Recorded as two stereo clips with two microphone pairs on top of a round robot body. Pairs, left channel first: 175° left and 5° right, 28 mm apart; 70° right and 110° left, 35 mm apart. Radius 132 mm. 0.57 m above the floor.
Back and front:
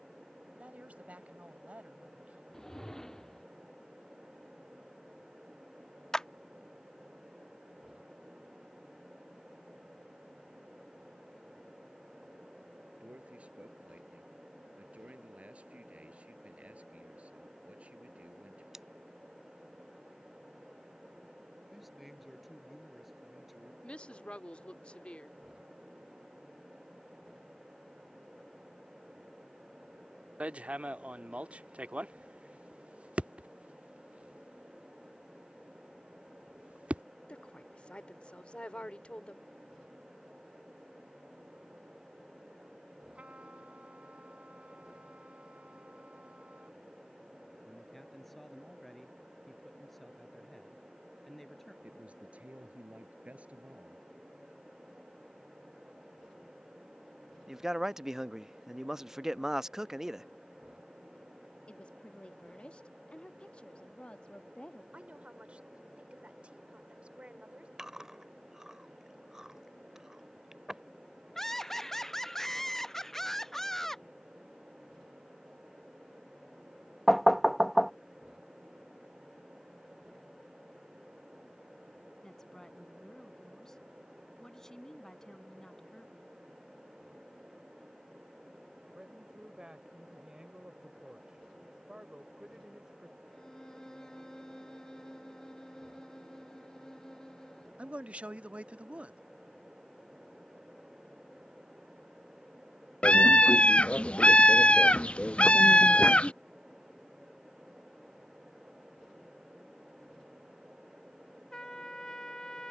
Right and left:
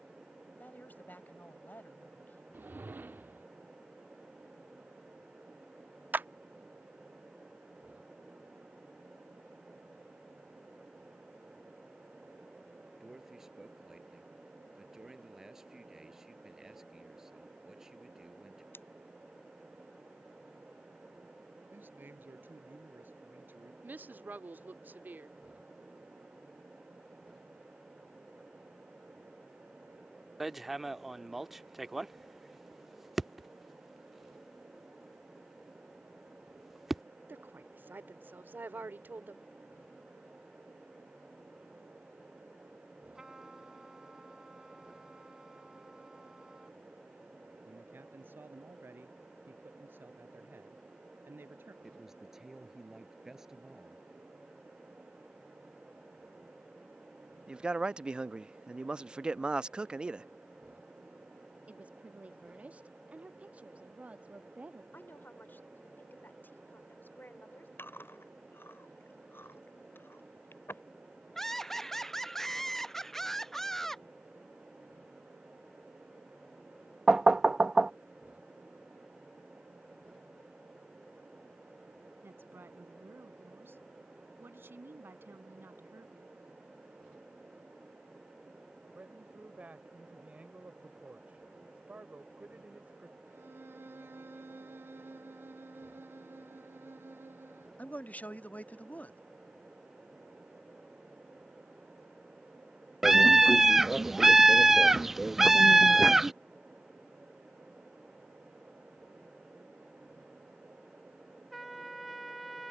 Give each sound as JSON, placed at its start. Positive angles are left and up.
{"t": 0.6, "sound": "a woman speaking", "azimuth_deg": -30}
{"t": 2.5, "sound": "a whoosh", "azimuth_deg": 105}
{"t": 6.1, "sound": "a clap", "azimuth_deg": 110}
{"t": 13.0, "sound": "a man speaking", "azimuth_deg": 35}
{"t": 18.7, "sound": "scissors", "azimuth_deg": -75}
{"t": 21.7, "sound": "a man speaking", "azimuth_deg": 85}
{"t": 23.8, "sound": "a woman speaking", "azimuth_deg": 135}
{"t": 30.4, "sound": "hammering", "azimuth_deg": 30}
{"t": 37.3, "sound": "a woman speaking", "azimuth_deg": 130}
{"t": 43.1, "sound": "a trumpet", "azimuth_deg": 35}
{"t": 47.6, "sound": "a man speaking", "azimuth_deg": 95}
{"t": 51.8, "sound": "a man speaking", "azimuth_deg": 35}
{"t": 57.5, "sound": "a man speaking", "azimuth_deg": 60}
{"t": 61.7, "sound": "a woman speaking", "azimuth_deg": 145}
{"t": 64.9, "sound": "a woman speaking", "azimuth_deg": -45}
{"t": 67.8, "sound": "chewing", "azimuth_deg": -75}
{"t": 71.3, "sound": "laughter", "azimuth_deg": -130}
{"t": 77.1, "sound": "knocking", "azimuth_deg": 80}
{"t": 82.2, "sound": "a woman speaking", "azimuth_deg": 105}
{"t": 88.9, "sound": "a man speaking", "azimuth_deg": 60}
{"t": 93.3, "sound": "a violin", "azimuth_deg": 110}
{"t": 97.8, "sound": "a man speaking", "azimuth_deg": -30}
{"t": 103.0, "sound": "a scream", "azimuth_deg": -170}
{"t": 111.5, "sound": "a trumpet", "azimuth_deg": -150}